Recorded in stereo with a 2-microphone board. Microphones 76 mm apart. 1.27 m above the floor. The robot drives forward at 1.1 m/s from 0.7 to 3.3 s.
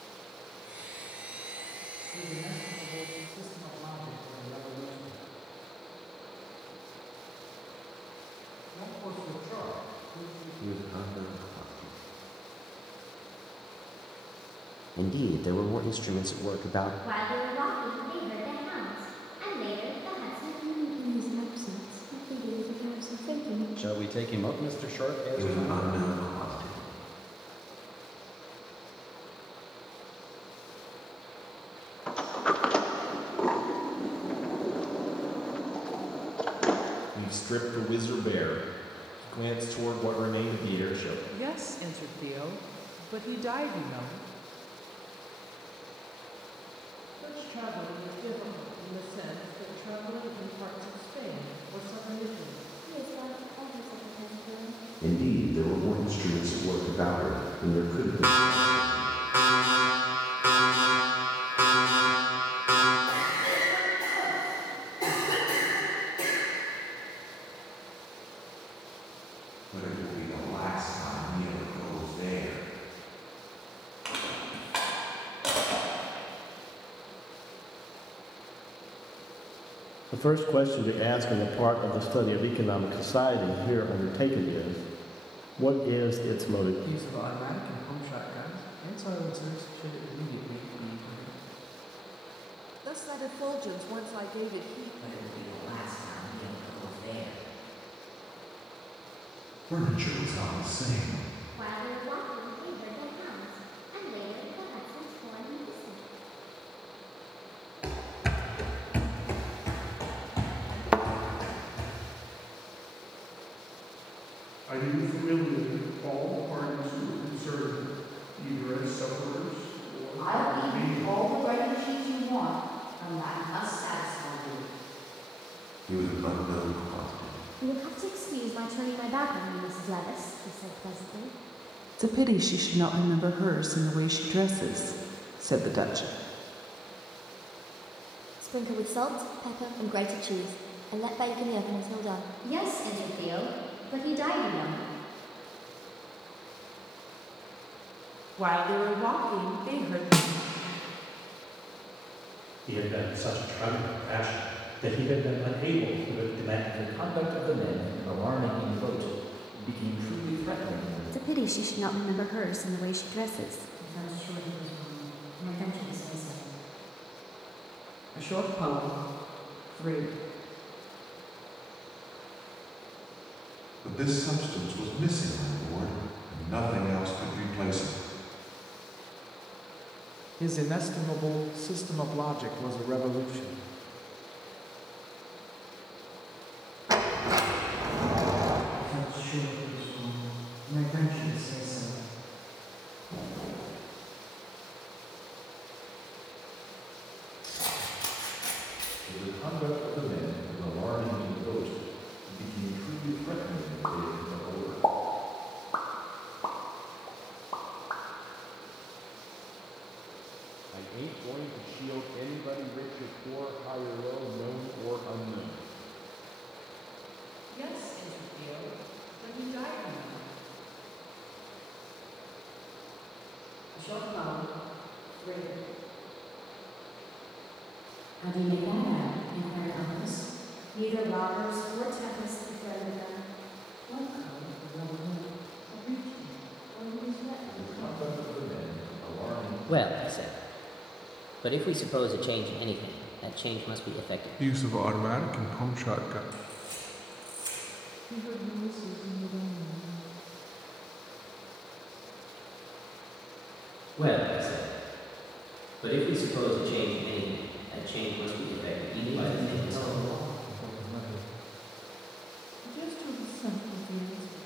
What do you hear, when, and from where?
2.1 s a man speaking: 50° right (ahead or behind), 4 m; by 5.2 s 70° right (ahead or behind), 3.5 m
8.7 s a man speaking: 70° left (ahead or behind), 3.5 m
10.6 s a man speaking: 70° right (ahead or behind), 0.8 m
15.0 s a man speaking: 70° left (ahead or behind), 0.5 m
17.0 s a woman speaking: 10° right (ahead or behind), 1.6 m
20.6 s a woman speaking: 75° right (ahead or behind), 1.1 m
23.8 s a man speaking: 15° left (ahead or behind), 0.9 m
25.4 s a man speaking: 30° left (ahead or behind), 4 m
32.1 s a sliding door: 15° left (ahead or behind), 0.6 m
37.1 s a man speaking: 70° left (ahead or behind), 0.9 m
41.3 s a woman speaking: 40° right (ahead or behind), 0.7 m
47.2 s a woman speaking: 70° right (ahead or behind), 1.6 m
52.9 s a woman speaking: 65° right (ahead or behind), 1.6 m
55.0 s a man speaking: 45° left (ahead or behind), 1.1 m
58.2 s an alarm: 30° right (ahead or behind), 3 m
63.1 s a cough: 65° left (ahead or behind), 4.5 m
69.7 s a man speaking: 75° left (ahead or behind), 2 m
74.0 s crushing: 5° right (ahead or behind), 2.5 m
80.1 s a man speaking: 50° left (ahead or behind), 0.7 m
86.8 s a man speaking: 70° left (ahead or behind), 1.2 m
92.8 s a woman speaking: 65° right (ahead or behind), 0.7 m
95.0 s a man speaking: 75° left (ahead or behind), 3 m
99.7 s a man speaking: 15° left (ahead or behind), 2.5 m
101.6 s a woman speaking: 70° right (ahead or behind), 1.1 m
107.8 s running footsteps: 20° right (ahead or behind), 1.3 m; by 111.9 s 65° left (ahead or behind), 3 m
110.9 s a thud: 15° right (ahead or behind), 0.5 m
114.7 s a man speaking: 30° left (ahead or behind), 4 m
120.2 s a woman speaking: 50° left (ahead or behind), 3.5 m
125.9 s a man speaking: 80° right, 1.8 m
127.6 s a woman speaking: 40° right (ahead or behind), 0.6 m
132.0 s a woman speaking: 60° right (ahead or behind), 0.7 m
138.4 s a woman speaking: 75° right (ahead or behind), 0.7 m
142.4 s a woman speaking: 35° right (ahead or behind), 1.8 m
148.4 s a woman speaking: 25° right (ahead or behind), 1.3 m
150.1 s a snare drum: 5° left (ahead or behind), 0.5 m
152.7 s a man speaking: 40° right (ahead or behind), 2.5 m
156.7 s a man speaking: 55° right (ahead or behind), 2 m
161.1 s a woman speaking: 40° left (ahead or behind), 0.6 m
163.8 s a woman speaking: 35° right (ahead or behind), 1.6 m
168.2 s a woman speaking: 5° left (ahead or behind), 1.3 m
173.8 s a man speaking: 10° right (ahead or behind), 3 m
180.4 s a man speaking: 10° left (ahead or behind), 0.9 m
186.9 s a sliding door: 50° right (ahead or behind), 0.6 m
188.7 s a woman speaking: 45° left (ahead or behind), 3.5 m
193.0 s crumpling: 5° left (ahead or behind), 4 m
197.4 s scissors: 65° left (ahead or behind), 1.1 m
199.1 s a man speaking: 15° left (ahead or behind), 3.5 m
203.8 s a pop: 70° left (ahead or behind), 0.9 m
210.7 s a man speaking: 70° right (ahead or behind), 0.7 m
217.5 s a woman speaking: 25° right (ahead or behind), 2.5 m
223.7 s a woman speaking: 75° left (ahead or behind), 4 m
228.2 s a woman speaking: 75° left (ahead or behind), 3 m
230.7 s a woman speaking: 40° left (ahead or behind), 4 m
233.9 s a woman speaking: 65° left (ahead or behind), 3.5 m
237.5 s a man speaking: 45° left (ahead or behind), 4 m
239.7 s a man speaking: 80° left, 0.6 m
244.4 s a man speaking: centre (ahead or behind), 0.7 m
246.3 s a camera shutter: 80° right, 3.5 m
248.1 s a woman speaking: 5° left (ahead or behind), 0.8 m
254.0 s a man speaking: 70° left (ahead or behind), 2.5 m
259.0 s a man speaking: 85° right, 1.6 m
262.6 s a woman speaking: 75° left (ahead or behind), 1.5 m